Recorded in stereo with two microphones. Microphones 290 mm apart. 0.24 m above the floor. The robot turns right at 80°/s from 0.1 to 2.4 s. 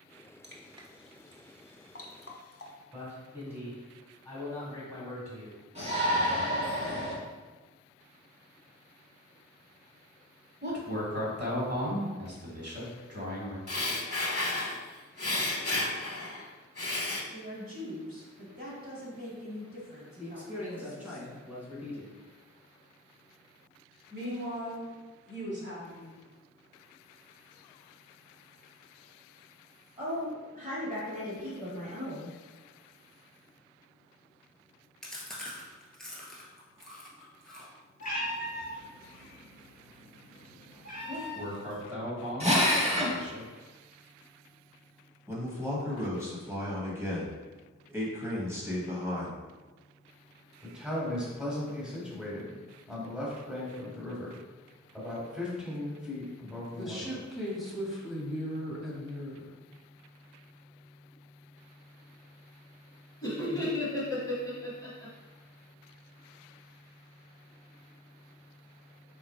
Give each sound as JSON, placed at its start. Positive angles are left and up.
{"t": 0.4, "sound": "dripping", "side_deg": -35, "distance_m": 0.7}
{"t": 2.9, "sound": "a man speaking", "side_deg": 10, "distance_m": 1.6}
{"t": 5.8, "sound": "a shout", "side_deg": -25, "distance_m": 1.7}
{"t": 10.6, "sound": "a man speaking", "side_deg": -35, "distance_m": 1.4}
{"t": 13.7, "sound": "breathing", "side_deg": 55, "distance_m": 0.6}
{"t": 17.3, "sound": "a woman speaking", "side_deg": -35, "distance_m": 1.7}
{"t": 20.2, "sound": "a man speaking", "side_deg": -5, "distance_m": 1.9}
{"t": 24.1, "sound": "a woman speaking", "side_deg": -40, "distance_m": 1.9}
{"t": 30.0, "sound": "a woman speaking", "side_deg": -30, "distance_m": 1.2}
{"t": 35.0, "sound": "chewing", "side_deg": 0, "distance_m": 1.2}
{"t": 38.0, "sound": "a cat meowing", "side_deg": 25, "distance_m": 1.6}
{"t": 41.1, "sound": "a man speaking", "side_deg": -25, "distance_m": 1.3}
{"t": 42.4, "sound": "a drill", "side_deg": -25, "distance_m": 0.6}
{"t": 45.3, "sound": "a man speaking", "side_deg": -10, "distance_m": 1.2}
{"t": 50.6, "sound": "a man speaking", "side_deg": -5, "distance_m": 1.3}
{"t": 56.8, "sound": "a woman speaking", "side_deg": 0, "distance_m": 1.6}
{"t": 63.2, "sound": "laughter", "side_deg": 15, "distance_m": 1.7}